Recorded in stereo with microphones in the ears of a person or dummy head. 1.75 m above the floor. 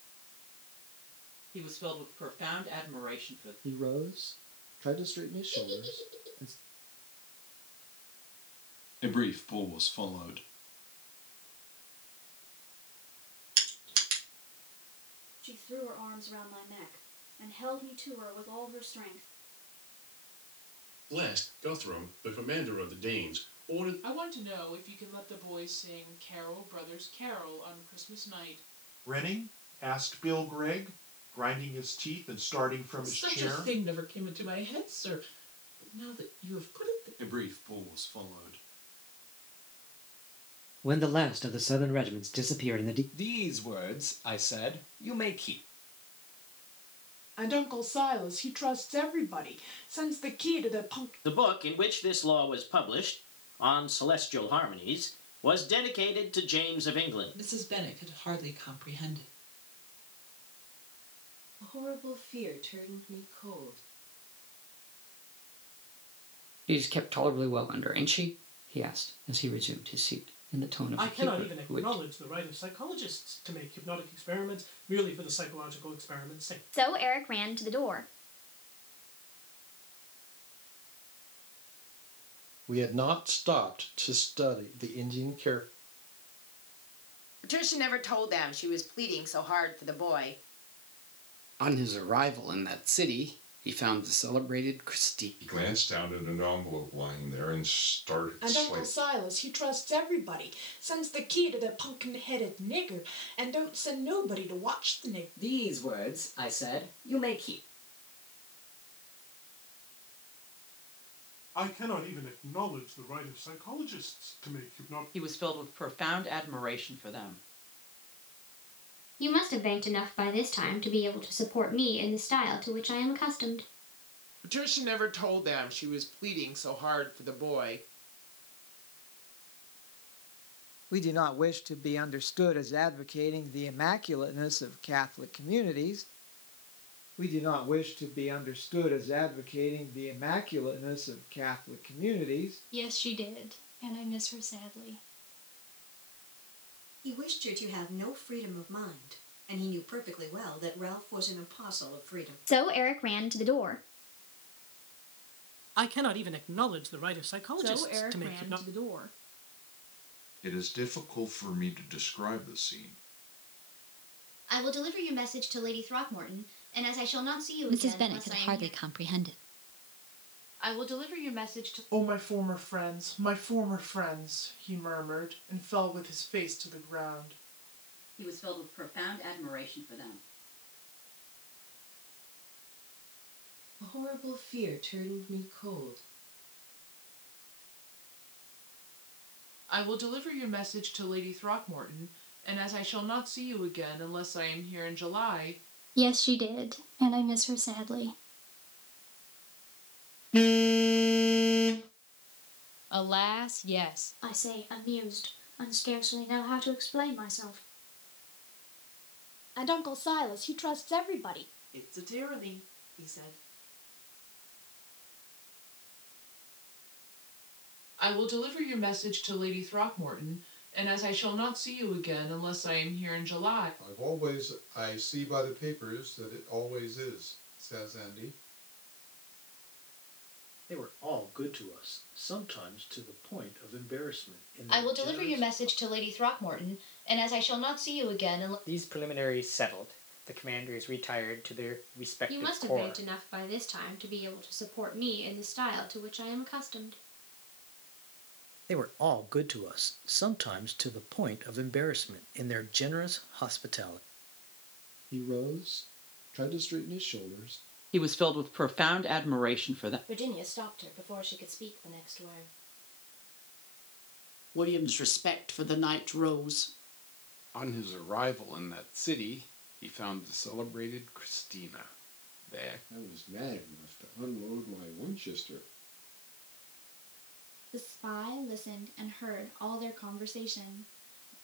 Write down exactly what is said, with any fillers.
He was filled with profound admiration for... He rose, tried to straighten his shoulders, and... A brief pause followed. She threw her arms around my neck and held me to her with all her strength. Last, Guthrum, the commander of the Danes, ordered... I want to know if you can let the boys sing Carol, Brothers, Carol on Christmas night. Renning? Asked Bill Gregg, grinding his teeth and starting from his Such chair. Such a thing never came into my head, sir. But now that you have put it there... A brief pause followed. When the last of the southern regiments disappeared in the deep... These words, I said, you may keep. And Uncle Silas, he trusts everybody, sends the key to the punk... The book in which this law was published, On Celestial Harmonies, was dedicated to James of England. Missus Bennet could hardly comprehend it. A horrible fear turned me cold. She's kept tolerably well under, ain't she? He asked, as he resumed his seat, in the tone of a I cannot even acknowledge the right of psychologists to make hypnotic experiments merely for the psychological experiment's sake. So Eric ran to the door. We had not stopped to study the Indian character. Patricia never told them she was pleading so hard for the boy. On his arrival in that city, he found the celebrated Christie. He glanced down at an envelope lying there and started And Uncle slight. Silas, he trusts everybody, sends the key to the pumpkin-headed nigger, and don't send nobody to watch the nigger. These words, I said, you may keep. I cannot even acknowledge the right of psychologists to make hypnotic... He was filled with profound admiration for them. You must have banked enough by this time to be able to support me in the style to which I am accustomed. Patricia never told them she was pleading so hard for the boy. We do not wish to be understood as advocating the immaculateness of Catholic communities. We do not wish to be understood as advocating the immaculateness of Catholic communities. Yes, she did, and I miss her sadly. He wished her to have no freedom of mind, and he knew perfectly well that Ralph was an apostle of freedom. So Eric ran to the door. I cannot even acknowledge the right of psychologists so Eric to make ran hypno- to the door. It is difficult for me to describe the scene. I will deliver your message to Lady Throckmorton, and as I shall not see you Missus again... Missus Bennet could hardly here... comprehend it. I will deliver your message to... Oh, my former friends, my former friends, he murmured, and fell with his face to the ground. He was filled with profound admiration for them. A horrible fear turned me cold. I will deliver your message to Lady Throckmorton, and as I shall not see you again unless I am here in July... Yes, she did, and I miss her sadly. Alas, yes. I say, amused, and scarcely know how to explain myself. And Uncle Silas, he trusts everybody. It's a tyranny, he said. I will deliver your message to Lady Throckmorton, and as I shall not see you again unless I am here in July. I've always, I see by the papers that it always is, says Andy. They were all good to us, sometimes to the point of embarrassment. I will deliver your message to Lady Throckmorton, and as I shall not see you again unless... These preliminaries settled, the commanders retired to their respective corps. You must have banked enough by this time to be able to support me in the style to which I am accustomed. They were all good to us, sometimes to the point of embarrassment in their generous hospitality. He rose, tried to straighten his shoulders. He was filled with profound admiration for them. Virginia stopped her before she could speak the next word. William's respect for the knight rose. On his arrival in that city, he found the celebrated Christina there. I was mad enough to unload my Winchester. The spy listened and heard all their conversation.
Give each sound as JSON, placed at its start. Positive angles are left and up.
{"t": 1.5, "sound": "a woman speaking", "side_deg": -40, "distance_m": 2.5}
{"t": 3.6, "sound": "a man speaking", "side_deg": -65, "distance_m": 0.9}
{"t": 5.5, "sound": "a giggle", "side_deg": -45, "distance_m": 3.0}
{"t": 9.0, "sound": "a man speaking", "side_deg": 40, "distance_m": 2.0}
{"t": 13.6, "sound": "crushing", "side_deg": -75, "distance_m": 3.5}
{"t": 15.4, "sound": "a woman speaking", "side_deg": -50, "distance_m": 4.0}
{"t": 21.1, "sound": "a man speaking", "side_deg": -80, "distance_m": 4.5}
{"t": 24.0, "sound": "a woman speaking", "side_deg": -75, "distance_m": 4.0}
{"t": 29.1, "sound": "a man speaking", "side_deg": -10, "distance_m": 1.9}
{"t": 33.0, "sound": "a woman speaking", "side_deg": -70, "distance_m": 5.0}
{"t": 37.2, "sound": "a man speaking", "side_deg": -75, "distance_m": 3.0}
{"t": 40.8, "sound": "a man speaking", "side_deg": -5, "distance_m": 0.8}
{"t": 43.1, "sound": "a man speaking", "side_deg": 15, "distance_m": 1.2}
{"t": 47.4, "sound": "a woman speaking", "side_deg": 0, "distance_m": 2.5}
{"t": 51.2, "sound": "a man speaking", "side_deg": 80, "distance_m": 1.1}
{"t": 57.3, "sound": "a woman speaking", "side_deg": -60, "distance_m": 3.5}
{"t": 61.6, "sound": "a woman speaking", "side_deg": -40, "distance_m": 3.5}
{"t": 66.7, "sound": "a man speaking", "side_deg": -30, "distance_m": 0.9}
{"t": 71.0, "sound": "a man speaking", "side_deg": -20, "distance_m": 2.5}
{"t": 76.7, "sound": "a woman speaking", "side_deg": 10, "distance_m": 1.2}
{"t": 82.7, "sound": "a man speaking", "side_deg": -35, "distance_m": 1.2}
{"t": 87.4, "sound": "a woman speaking", "side_deg": 70, "distance_m": 1.0}
{"t": 91.6, "sound": "a man speaking", "side_deg": -45, "distance_m": 0.9}
{"t": 95.4, "sound": "a man speaking", "side_deg": -70, "distance_m": 5.0}
{"t": 98.4, "sound": "a woman speaking", "side_deg": -35, "distance_m": 2.5}
{"t": 105.4, "sound": "a man speaking", "side_deg": 25, "distance_m": 3.0}
{"t": 111.5, "sound": "a man speaking", "side_deg": 20, "distance_m": 1.9}
{"t": 115.1, "sound": "a woman speaking", "side_deg": 0, "distance_m": 1.3}
{"t": 119.2, "sound": "a woman speaking", "side_deg": 45, "distance_m": 1.9}
{"t": 124.4, "sound": "a woman speaking", "side_deg": -80, "distance_m": 0.9}
{"t": 130.9, "sound": "a man speaking", "side_deg": 75, "distance_m": 0.5}
{"t": 137.2, "sound": "a man speaking", "side_deg": 45, "distance_m": 0.9}
{"t": 142.7, "sound": "a woman speaking", "side_deg": 0, "distance_m": 2.0}
{"t": 147.0, "sound": "a woman speaking", "side_deg": -75, "distance_m": 4.0}
{"t": 152.5, "sound": "a woman speaking", "side_deg": 40, "distance_m": 0.7}
{"t": 155.8, "sound": "a man speaking", "side_deg": -65, "distance_m": 0.5}
{"t": 157.6, "sound": "a woman speaking", "side_deg": -70, "distance_m": 0.8}
{"t": 160.4, "sound": "a man speaking", "side_deg": 55, "distance_m": 1.6}
{"t": 164.5, "sound": "a woman speaking", "side_deg": -65, "distance_m": 2.5}
{"t": 167.7, "sound": "a woman speaking", "side_deg": -65, "distance_m": 0.5}
{"t": 170.6, "sound": "a woman speaking", "side_deg": -5, "distance_m": 2.5}
{"t": 171.9, "sound": "a woman speaking", "side_deg": -80, "distance_m": 3.0}
{"t": 178.2, "sound": "a woman speaking", "side_deg": 20, "distance_m": 3.5}
{"t": 183.8, "sound": "a woman speaking", "side_deg": -65, "distance_m": 2.0}
{"t": 189.7, "sound": "a woman speaking", "side_deg": -65, "distance_m": 1.7}
{"t": 196.0, "sound": "a woman speaking", "side_deg": -15, "distance_m": 0.8}
{"t": 200.3, "sound": "a phone buzzing", "side_deg": 10, "distance_m": 0.6}
{"t": 202.9, "sound": "a woman speaking", "side_deg": 80, "distance_m": 0.8}
{"t": 204.2, "sound": "a woman speaking", "side_deg": 70, "distance_m": 1.2}
{"t": 209.6, "sound": "a woman speaking", "side_deg": 20, "distance_m": 0.9}
{"t": 211.7, "sound": "a woman speaking", "side_deg": -75, "distance_m": 4.0}
{"t": 218.0, "sound": "a woman speaking", "side_deg": -60, "distance_m": 5.0}
{"t": 223.8, "sound": "a man speaking", "side_deg": -50, "distance_m": 4.5}
{"t": 230.7, "sound": "a man speaking", "side_deg": -5, "distance_m": 3.0}
{"t": 234.7, "sound": "a woman speaking", "side_deg": 30, "distance_m": 2.5}
{"t": 238.7, "sound": "a man speaking", "side_deg": 15, "distance_m": 1.0}
{"t": 242.3, "sound": "a woman speaking", "side_deg": -85, "distance_m": 2.5}
{"t": 248.7, "sound": "a man speaking", "side_deg": -50, "distance_m": 0.5}
{"t": 255.1, "sound": "a man speaking", "side_deg": -40, "distance_m": 1.0}
{"t": 257.9, "sound": "a woman speaking", "side_deg": -5, "distance_m": 0.6}
{"t": 260.1, "sound": "a woman speaking", "side_deg": -35, "distance_m": 3.0}
{"t": 264.6, "sound": "a woman speaking", "side_deg": 60, "distance_m": 1.2}
{"t": 267.5, "sound": "a man speaking", "side_deg": 15, "distance_m": 0.9}
{"t": 272.9, "sound": "a man speaking", "side_deg": -35, "distance_m": 2.0}
{"t": 277.7, "sound": "a woman speaking", "side_deg": -65, "distance_m": 3.0}